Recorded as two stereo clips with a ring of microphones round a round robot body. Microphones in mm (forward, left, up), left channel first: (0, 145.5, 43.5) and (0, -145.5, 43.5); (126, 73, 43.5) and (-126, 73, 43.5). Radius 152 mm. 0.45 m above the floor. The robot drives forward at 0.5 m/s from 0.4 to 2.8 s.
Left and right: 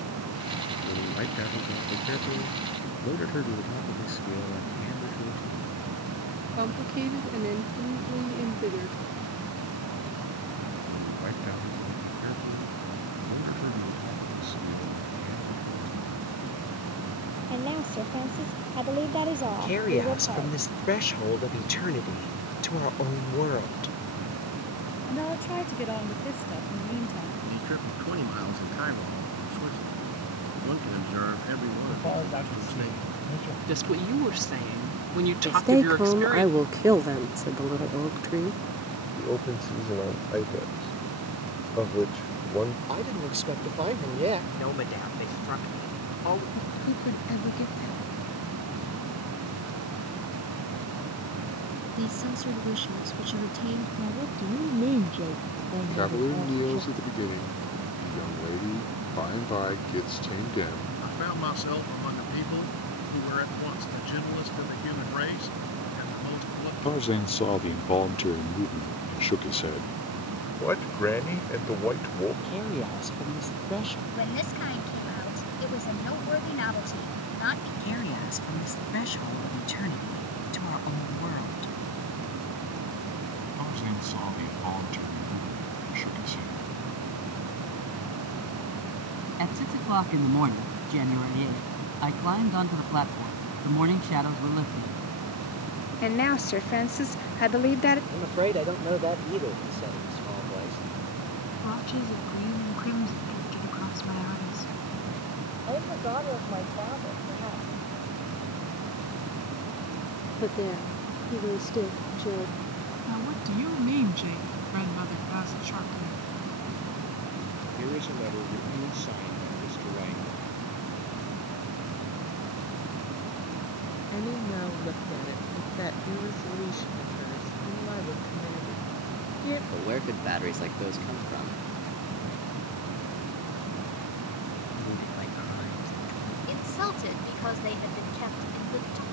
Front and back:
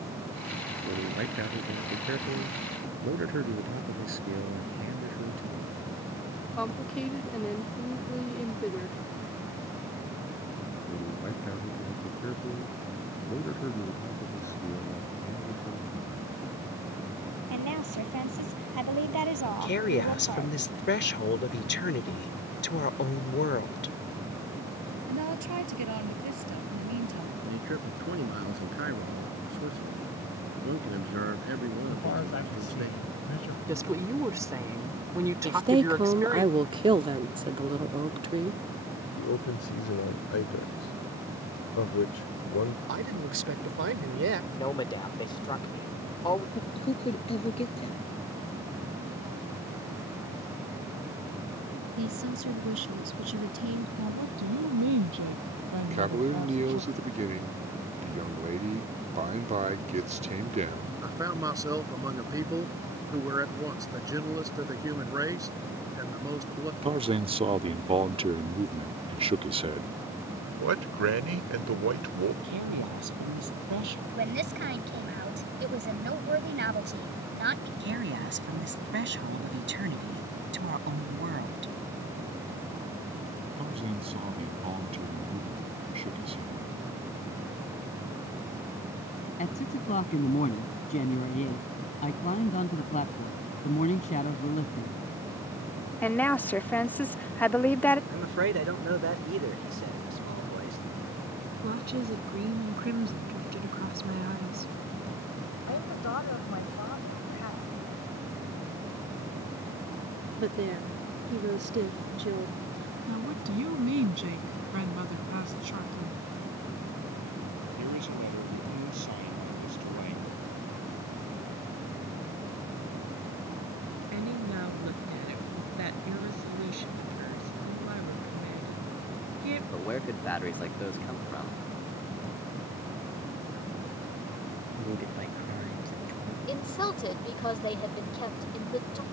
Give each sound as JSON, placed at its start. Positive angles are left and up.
{"t": 0.8, "sound": "a man speaking", "azimuth_deg": 140}
{"t": 6.6, "sound": "a woman speaking", "azimuth_deg": -80}
{"t": 10.9, "sound": "a man speaking", "azimuth_deg": -80}
{"t": 17.5, "sound": "a woman speaking", "azimuth_deg": -165}
{"t": 19.6, "sound": "a woman speaking", "azimuth_deg": 35}
{"t": 25.1, "sound": "a woman speaking", "azimuth_deg": 175}
{"t": 27.4, "sound": "a man speaking", "azimuth_deg": -125}
{"t": 31.9, "sound": "a man speaking", "azimuth_deg": 25}
{"t": 33.7, "sound": "a woman speaking", "azimuth_deg": -105}
{"t": 35.4, "sound": "a woman speaking", "azimuth_deg": -150}
{"t": 39.2, "sound": "a man speaking", "azimuth_deg": 0}
{"t": 42.9, "sound": "a man speaking", "azimuth_deg": -155}
{"t": 44.5, "sound": "a man speaking", "azimuth_deg": 70}
{"t": 46.5, "sound": "a man speaking", "azimuth_deg": 70}
{"t": 52.0, "sound": "a woman speaking", "azimuth_deg": -135}
{"t": 54.0, "sound": "a woman speaking", "azimuth_deg": -155}
{"t": 55.8, "sound": "a man speaking", "azimuth_deg": 145}
{"t": 61.0, "sound": "a man speaking", "azimuth_deg": 105}
{"t": 66.8, "sound": "a man speaking", "azimuth_deg": 140}
{"t": 70.6, "sound": "a man speaking", "azimuth_deg": 170}
{"t": 72.4, "sound": "a woman speaking", "azimuth_deg": 180}
{"t": 74.2, "sound": "a woman speaking", "azimuth_deg": 135}
{"t": 77.8, "sound": "a woman speaking", "azimuth_deg": 140}
{"t": 83.6, "sound": "a man speaking", "azimuth_deg": -110}
{"t": 89.4, "sound": "a man speaking", "azimuth_deg": -65}
{"t": 96.0, "sound": "a woman speaking", "azimuth_deg": 80}
{"t": 98.1, "sound": "a man speaking", "azimuth_deg": -155}
{"t": 101.6, "sound": "a woman speaking", "azimuth_deg": 130}
{"t": 105.7, "sound": "a woman speaking", "azimuth_deg": -15}
{"t": 110.4, "sound": "a woman speaking", "azimuth_deg": 160}
{"t": 113.1, "sound": "a woman speaking", "azimuth_deg": -130}
{"t": 117.8, "sound": "a man speaking", "azimuth_deg": -145}
{"t": 124.1, "sound": "a woman speaking", "azimuth_deg": 170}
{"t": 129.7, "sound": "a man speaking", "azimuth_deg": -75}
{"t": 134.8, "sound": "a man speaking", "azimuth_deg": 120}
{"t": 136.5, "sound": "a woman speaking", "azimuth_deg": 70}